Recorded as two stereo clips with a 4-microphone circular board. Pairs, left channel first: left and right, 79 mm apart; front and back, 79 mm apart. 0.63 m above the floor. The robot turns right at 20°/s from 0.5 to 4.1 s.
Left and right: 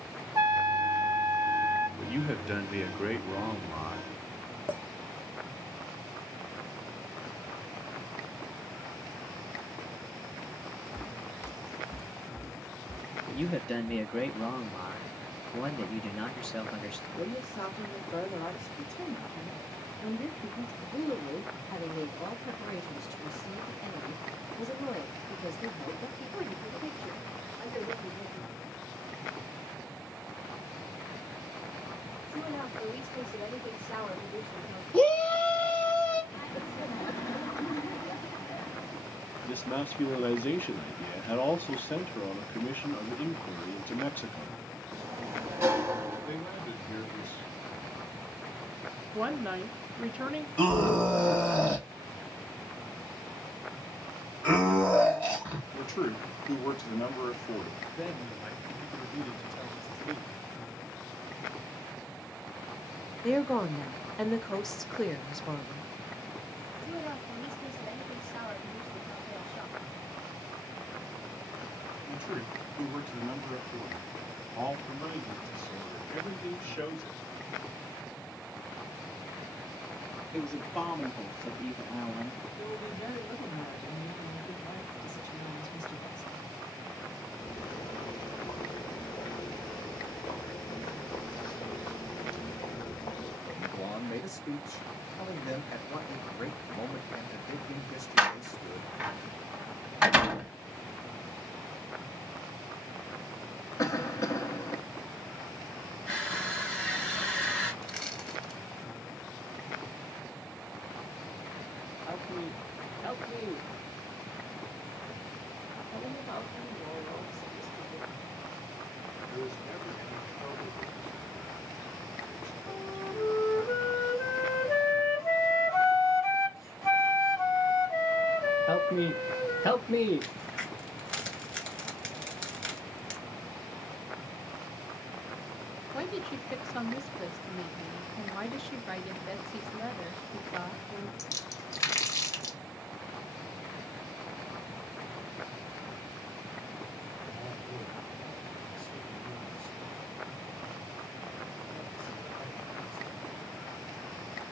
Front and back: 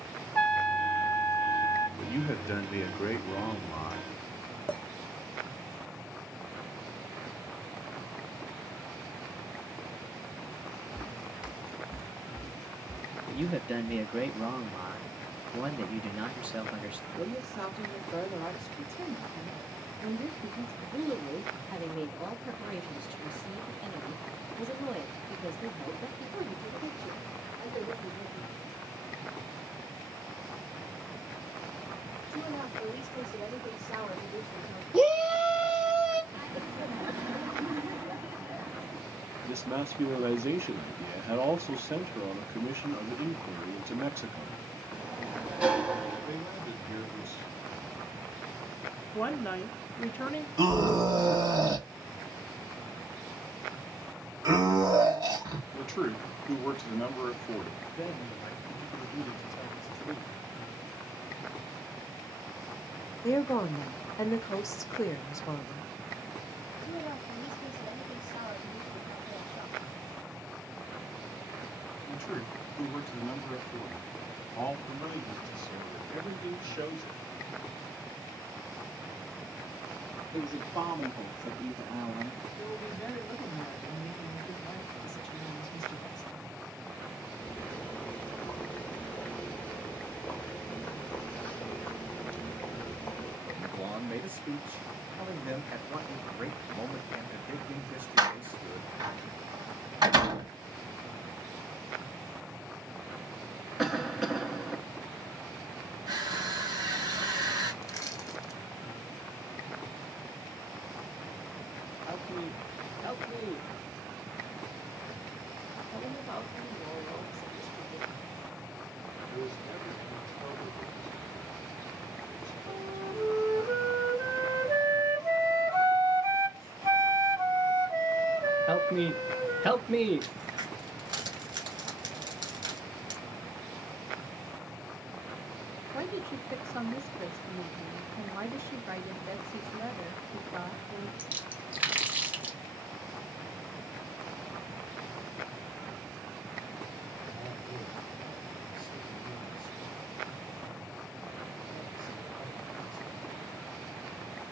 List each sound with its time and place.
0.3 s a trumpet: 65° right, 0.7 m; by 1.9 s 40° right, 0.7 m
2.0 s a man speaking: 20° right, 0.6 m; by 4.1 s 25° left, 0.6 m
4.7 s a clink: 60° right, 0.6 m
11.0 s footsteps: 20° left, 0.7 m; by 14.0 s 145° left, 3 m
13.3 s a man speaking: 150° left, 0.6 m
17.1 s a woman speaking: 90° left, 1.2 m
18.8 s a woman speaking: 155° left, 0.8 m
20.8 s a woman speaking: 110° left, 1.1 m
26.2 s a woman speaking: 160° left, 2.5 m
32.3 s a woman speaking: 155° left, 1.8 m
34.9 s a shout: 125° left, 0.7 m
36.3 s laughter: 130° left, 0.9 m
39.5 s a man speaking: 145° left, 0.7 m
44.9 s a sliding door: 120° right, 0.9 m
46.3 s a man speaking: 140° left, 1.5 m
49.1 s a woman speaking: 40° right, 0.6 m
50.6 s a scream: 150° left, 3.5 m
55.7 s a man speaking: 85° left, 1.2 m
57.8 s a man speaking: 5° left, 0.9 m
63.2 s a woman speaking: 5° left, 0.7 m
66.8 s a woman speaking: 165° left, 3 m
72.0 s a man speaking: 30° right, 1.1 m
74.8 s a man speaking: 140° left, 2 m
80.3 s a woman speaking: 170° left, 3 m
82.6 s a woman speaking: 85° left, 1.6 m
87.4 s boiling: 70° left, 1.1 m
93.5 s a man speaking: 120° left, 1.0 m
98.2 s a door slam: 170° right, 1.0 m
103.8 s a cough: 95° left, 0.6 m
106.1 s crushing: 165° left, 2.5 m
107.8 s crushing: 20° left, 0.9 m
112.0 s a man speaking: 140° left, 3 m
115.9 s a woman speaking: 90° left, 1.8 m
119.3 s a man speaking: 140° left, 3 m
122.7 s a flute: 135° left, 2.5 m
128.7 s a man speaking: 95° left, 1.0 m
130.2 s a crack: 170° left, 1.5 m
135.9 s a woman speaking: straight behind, 0.7 m
141.2 s a splash: 115° left, 0.6 m
147.3 s a man speaking: 165° left, 3 m